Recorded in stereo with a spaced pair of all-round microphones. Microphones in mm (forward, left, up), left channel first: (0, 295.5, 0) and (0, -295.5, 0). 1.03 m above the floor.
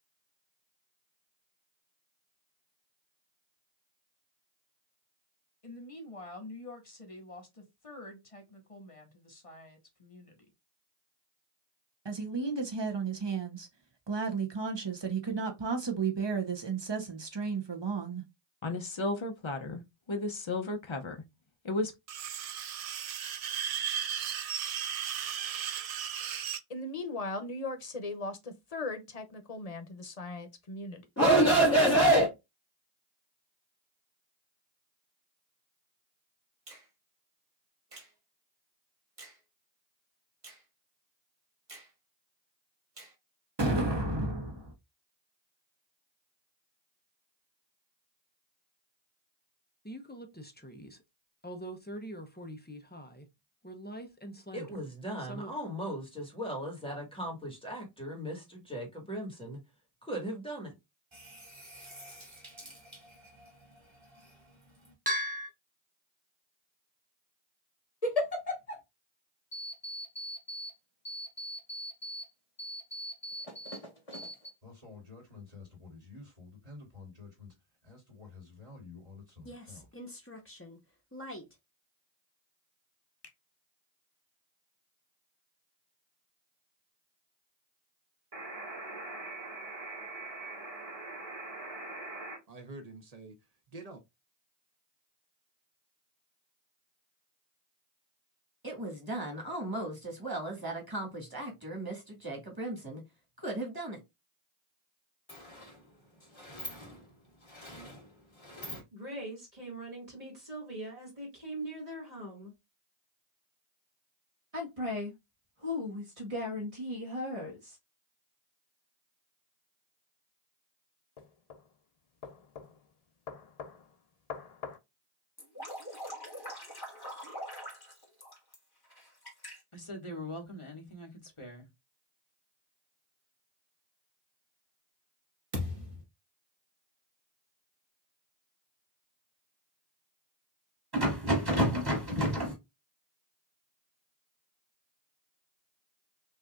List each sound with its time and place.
5.6 s a woman speaking: 60° left (ahead or behind), 1.3 m
12.1 s a woman speaking: 45° right (ahead or behind), 0.9 m
18.6 s a woman speaking: 50° left (ahead or behind), 0.6 m
22.1 s cutlery clinking: 70° right (ahead or behind), 0.5 m
26.7 s a woman speaking: 75° left (ahead or behind), 0.9 m
31.2 s a shout: 25° left (ahead or behind), 1.7 m
36.7 s a finger snap: 55° right (ahead or behind), 1.5 m
43.6 s an explosion: 45° right (ahead or behind), 1.0 m
49.9 s a woman speaking: 15° left (ahead or behind), 0.7 m
54.5 s a woman speaking: 10° left (ahead or behind), 1.7 m
61.1 s a running tap: 45° right (ahead or behind), 2.5 m
65.1 s a bell: 15° right (ahead or behind), 1.1 m
68.0 s a giggle: 75° left (ahead or behind), 1.4 m
69.5 s an alarm clock: 65° left (ahead or behind), 1.6 m
74.6 s a man speaking: 80° right, 3 m
79.5 s a woman speaking: 20° left (ahead or behind), 0.7 m
83.2 s a finger snap: 40° left (ahead or behind), 0.8 m
88.3 s a buzzer: 70° right (ahead or behind), 1.8 m
92.5 s a man speaking: 80° right, 1.1 m
98.6 s a woman speaking: 35° right (ahead or behind), 1.8 m
105.3 s a sliding door: 45° left (ahead or behind), 1.8 m
108.9 s a woman speaking: 85° right, 2 m
114.5 s a woman speaking: 60° right (ahead or behind), 1.3 m
121.2 s knocking: 75° left (ahead or behind), 0.7 m
125.4 s dripping: 35° left (ahead or behind), 1.7 m
129.7 s a woman speaking: 50° left (ahead or behind), 1.5 m
135.5 s a thud: 55° right (ahead or behind), 1.9 m
140.9 s a rattle: 35° right (ahead or behind), 1.3 m